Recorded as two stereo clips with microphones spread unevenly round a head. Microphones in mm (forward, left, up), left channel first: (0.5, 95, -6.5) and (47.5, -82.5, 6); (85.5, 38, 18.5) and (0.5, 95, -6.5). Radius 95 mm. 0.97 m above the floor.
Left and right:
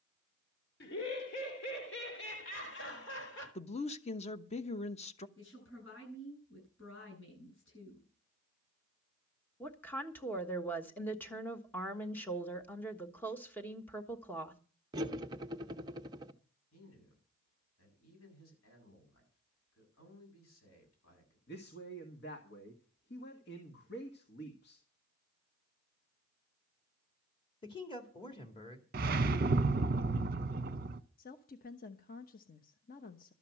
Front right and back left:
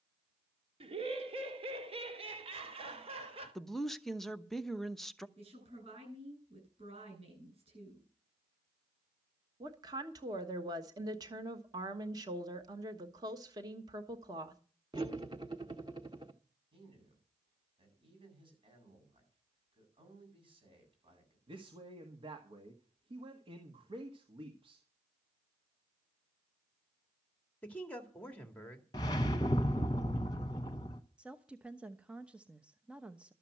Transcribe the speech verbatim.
The blueskins are bigger and stronger. You shall provide me with bride maidens too. What contour there was in the turn of arm and shoulder under the close-fitting purple cloth. He knew that even his animal life could only be saved by a... This way and that way, he went in great leaps. The king of Ortenburg. Self depends on consciousness, not on self.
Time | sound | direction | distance
0.8 | laughter | 135° left | 2.5 m
3.5 | a woman speaking | 60° left | 1.0 m
5.4 | a woman speaking | 130° left | 9.5 m
9.6 | a woman speaking | straight behind | 1.3 m
14.9 | cutlery clinking | 145° right | 0.7 m
16.7 | a man speaking | 120° left | 8 m
21.5 | a man speaking | 135° left | 1.6 m
27.6 | a man speaking | 45° left | 2.0 m
28.9 | a whoosh | 95° right | 0.9 m
31.2 | a woman speaking | 75° left | 0.9 m